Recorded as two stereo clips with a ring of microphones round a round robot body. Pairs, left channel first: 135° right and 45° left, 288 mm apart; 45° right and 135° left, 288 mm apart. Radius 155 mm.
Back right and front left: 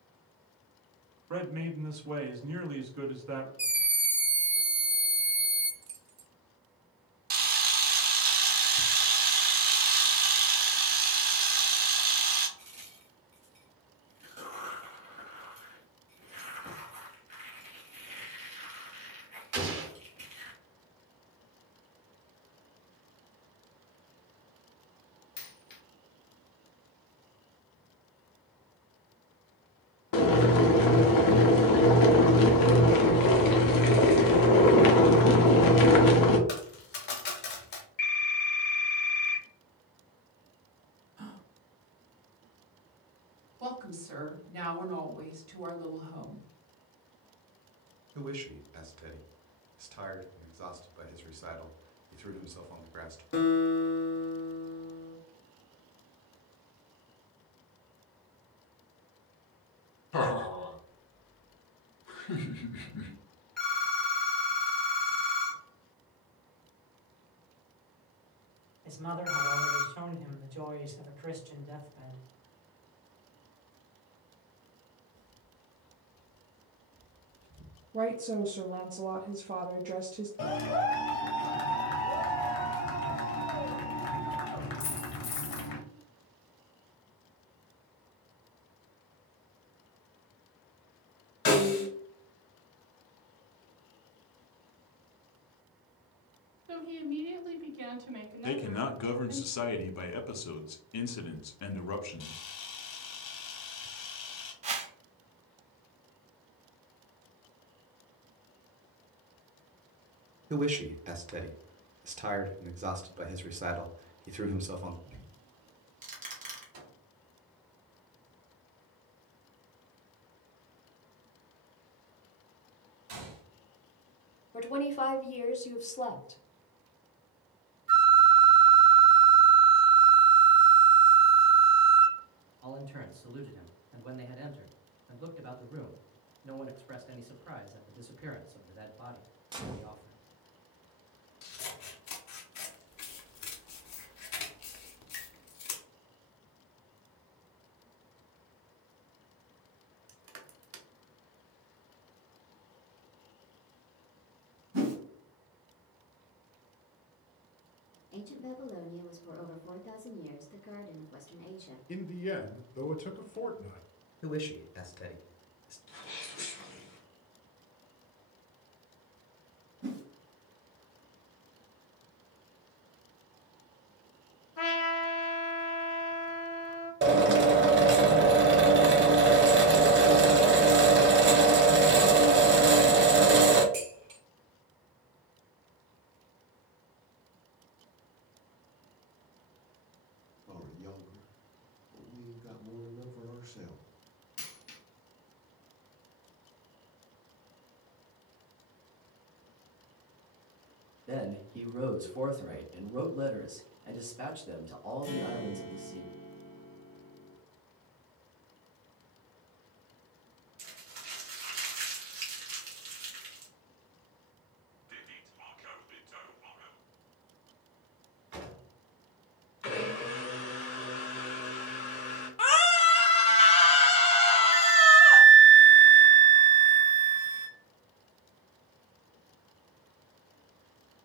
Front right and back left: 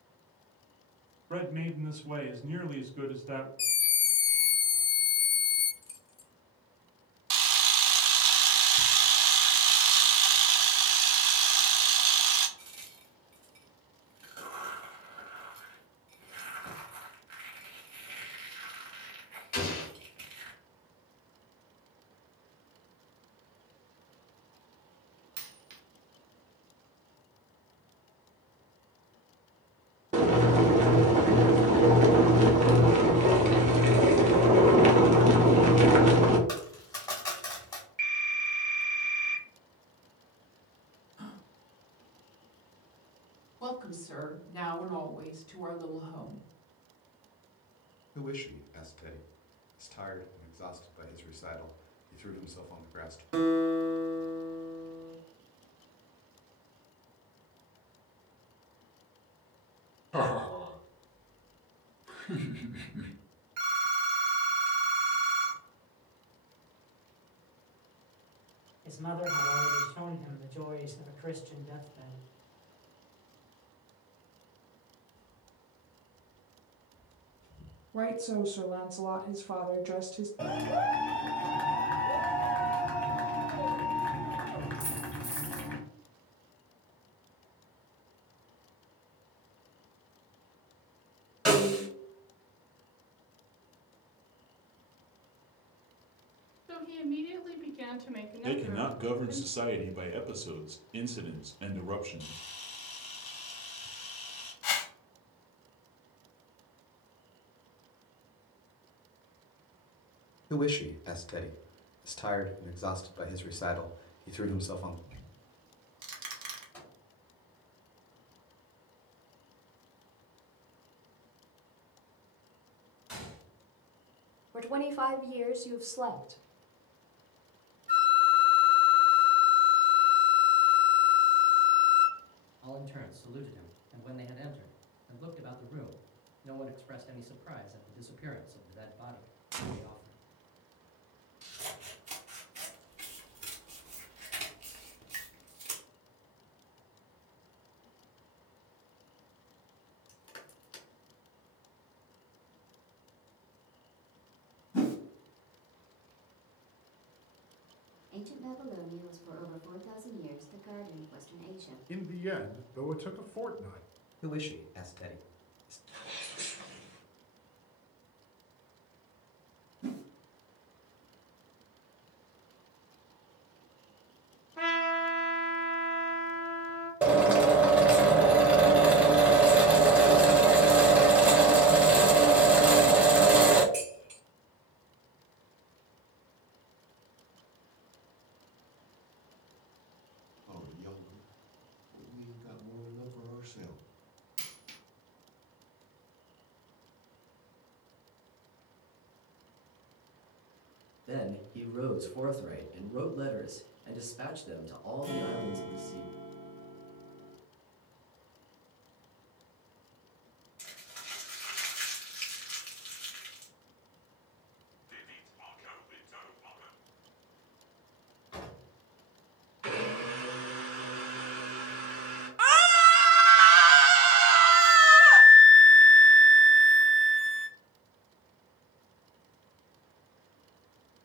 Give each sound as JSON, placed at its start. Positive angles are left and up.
{"t": 1.3, "sound": "a man speaking", "azimuth_deg": 70, "distance_m": 1.4}
{"t": 3.6, "sound": "a scream", "azimuth_deg": -40, "distance_m": 0.7}
{"t": 5.8, "sound": "keys jangling", "azimuth_deg": 15, "distance_m": 0.7}
{"t": 7.3, "sound": "a camera shutter", "azimuth_deg": 105, "distance_m": 0.6}
{"t": 12.6, "sound": "a crack", "azimuth_deg": 110, "distance_m": 1.1}
{"t": 19.5, "sound": "an explosion", "azimuth_deg": 5, "distance_m": 0.7}
{"t": 25.4, "sound": "a dropped coin", "azimuth_deg": 170, "distance_m": 0.8}
{"t": 30.1, "sound": "boiling", "azimuth_deg": -160, "distance_m": 0.8}
{"t": 36.5, "sound": "a dropped coin", "azimuth_deg": -115, "distance_m": 0.7}
{"t": 38.0, "sound": "a phone ringing", "azimuth_deg": -160, "distance_m": 1.8}
{"t": 41.2, "sound": "a gasp", "azimuth_deg": 85, "distance_m": 1.4}
{"t": 43.6, "sound": "a woman speaking", "azimuth_deg": 35, "distance_m": 2.0}
{"t": 48.1, "sound": "a man speaking", "azimuth_deg": 15, "distance_m": 1.0}
{"t": 53.3, "sound": "a guitar", "azimuth_deg": 170, "distance_m": 1.2}
{"t": 60.1, "sound": "laughter", "azimuth_deg": -135, "distance_m": 0.8}
{"t": 63.6, "sound": "a phone ringing", "azimuth_deg": 135, "distance_m": 1.5}
{"t": 68.8, "sound": "a man speaking", "azimuth_deg": 50, "distance_m": 2.5}
{"t": 75.2, "sound": "footsteps", "azimuth_deg": 15, "distance_m": 1.2}
{"t": 77.9, "sound": "a woman speaking", "azimuth_deg": 105, "distance_m": 0.7}
{"t": 80.4, "sound": "a clap", "azimuth_deg": -130, "distance_m": 1.0}
{"t": 84.8, "sound": "a dropped coin", "azimuth_deg": -140, "distance_m": 1.4}
{"t": 91.5, "sound": "a snare drum", "azimuth_deg": -135, "distance_m": 2.0}
{"t": 96.7, "sound": "a woman speaking", "azimuth_deg": 45, "distance_m": 1.4}
{"t": 98.4, "sound": "a man speaking", "azimuth_deg": -155, "distance_m": 0.7}
{"t": 102.2, "sound": "a camera shutter", "azimuth_deg": -115, "distance_m": 0.9}
{"t": 104.6, "sound": "a whoosh", "azimuth_deg": -25, "distance_m": 0.6}
{"t": 110.5, "sound": "a man speaking", "azimuth_deg": 15, "distance_m": 0.8}
{"t": 115.1, "sound": "ticking", "azimuth_deg": 110, "distance_m": 1.1}
{"t": 116.7, "sound": "a microwave", "azimuth_deg": 40, "distance_m": 1.7}
{"t": 123.1, "sound": "a gunshot", "azimuth_deg": 45, "distance_m": 1.8}
{"t": 124.5, "sound": "a woman speaking", "azimuth_deg": -155, "distance_m": 0.8}
{"t": 127.9, "sound": "a flute", "azimuth_deg": 70, "distance_m": 1.1}
{"t": 132.6, "sound": "a man speaking", "azimuth_deg": 80, "distance_m": 1.4}
{"t": 139.5, "sound": "a gunshot", "azimuth_deg": 120, "distance_m": 0.7}
{"t": 141.4, "sound": "scissors", "azimuth_deg": -160, "distance_m": 0.7}
{"t": 145.1, "sound": "tapping", "azimuth_deg": 175, "distance_m": 1.0}
{"t": 150.1, "sound": "crushing", "azimuth_deg": 25, "distance_m": 0.7}
{"t": 154.7, "sound": "a whoosh", "azimuth_deg": 40, "distance_m": 2.5}
{"t": 158.1, "sound": "a woman speaking", "azimuth_deg": 170, "distance_m": 1.3}
{"t": 161.9, "sound": "a man speaking", "azimuth_deg": -120, "distance_m": 0.8}
{"t": 164.2, "sound": "a man speaking", "azimuth_deg": -110, "distance_m": 0.7}
{"t": 165.9, "sound": "a sneeze", "azimuth_deg": 180, "distance_m": 2.0}
{"t": 169.8, "sound": "a whoosh", "azimuth_deg": 90, "distance_m": 1.1}
{"t": 174.6, "sound": "a trumpet", "azimuth_deg": -130, "distance_m": 1.7}
{"t": 177.0, "sound": "a drill", "azimuth_deg": 55, "distance_m": 0.9}
{"t": 183.7, "sound": "dishes clattering", "azimuth_deg": 70, "distance_m": 2.0}
{"t": 190.5, "sound": "a man speaking", "azimuth_deg": 125, "distance_m": 1.2}
{"t": 194.4, "sound": "a dropped coin", "azimuth_deg": 170, "distance_m": 2.0}
{"t": 201.1, "sound": "a man speaking", "azimuth_deg": 105, "distance_m": 1.6}
{"t": 205.0, "sound": "a guitar", "azimuth_deg": -160, "distance_m": 1.2}
{"t": 210.6, "sound": "crumpling", "azimuth_deg": 40, "distance_m": 1.8}
{"t": 214.9, "sound": "whispering", "azimuth_deg": 35, "distance_m": 0.5}
{"t": 218.3, "sound": "a drawer", "azimuth_deg": 30, "distance_m": 1.1}
{"t": 219.6, "sound": "a blender", "azimuth_deg": 180, "distance_m": 2.5}
{"t": 222.4, "sound": "a scream", "azimuth_deg": 155, "distance_m": 0.5}
{"t": 224.5, "sound": "a flute", "azimuth_deg": 45, "distance_m": 0.7}